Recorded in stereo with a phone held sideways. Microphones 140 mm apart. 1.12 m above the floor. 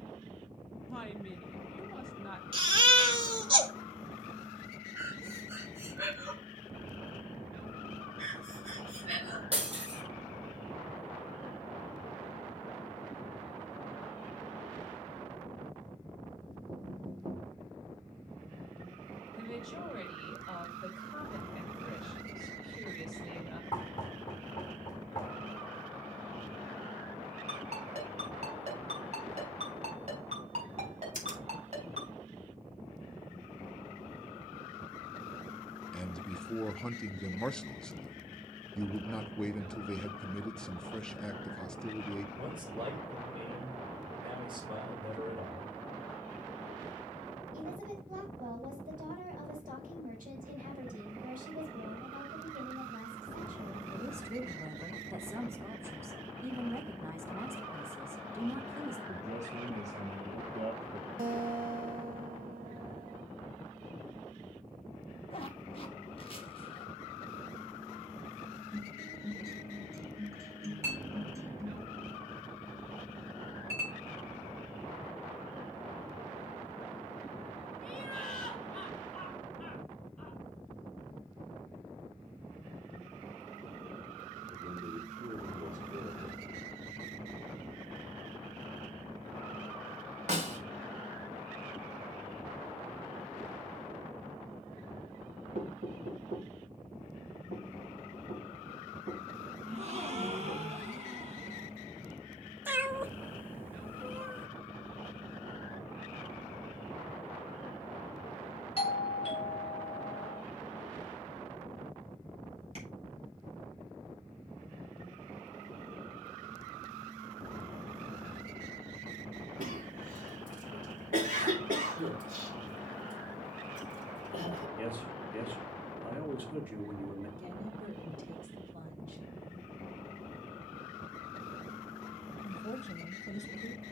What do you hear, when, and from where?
0.8 s a woman speaking: 5° left (ahead or behind), 1.2 m
2.5 s a baby crying: 35° right (ahead or behind), 1.4 m
5.0 s breathing: 20° right (ahead or behind), 1.3 m
8.2 s breathing: 50° right (ahead or behind), 5 m
9.5 s breaking glass: 45° right (ahead or behind), 4 m
16.5 s knocking: 35° right (ahead or behind), 2.5 m
19.3 s a woman speaking: centre (ahead or behind), 4 m
23.7 s knocking: 30° left (ahead or behind), 2.5 m
27.5 s a ringtone: 55° right (ahead or behind), 4.5 m
31.1 s a finger snap: 75° right (ahead or behind), 3.5 m
35.9 s a man speaking: 5° left (ahead or behind), 0.6 m
42.4 s a man speaking: 35° right (ahead or behind), 5.5 m
47.5 s a woman speaking: 80° right, 4 m
53.9 s a woman speaking: 20° right (ahead or behind), 1.3 m
59.1 s a man speaking: 55° right (ahead or behind), 1.3 m
61.2 s a guitar: 80° right, 0.7 m
65.3 s a zipper: 40° left (ahead or behind), 1.2 m
68.7 s a guitar: 25° right (ahead or behind), 2.5 m
70.8 s a clink: 20° right (ahead or behind), 3 m
77.8 s laughter: 5° left (ahead or behind), 4 m
84.5 s a man speaking: 65° right (ahead or behind), 4.5 m
90.3 s a snare drum: 60° right (ahead or behind), 1.8 m
95.5 s knocking: 65° right (ahead or behind), 4 m
99.7 s a gasp: 50° right (ahead or behind), 1.5 m
102.7 s a cat meowing: 15° right (ahead or behind), 0.6 m
108.8 s a doorbell: 40° left (ahead or behind), 1.1 m
112.8 s tapping: 50° right (ahead or behind), 4 m
119.6 s a cough: 70° right (ahead or behind), 2.5 m
124.8 s a man speaking: 15° right (ahead or behind), 1.8 m
127.4 s a woman speaking: 75° right (ahead or behind), 3 m
132.4 s a woman speaking: 55° left (ahead or behind), 0.8 m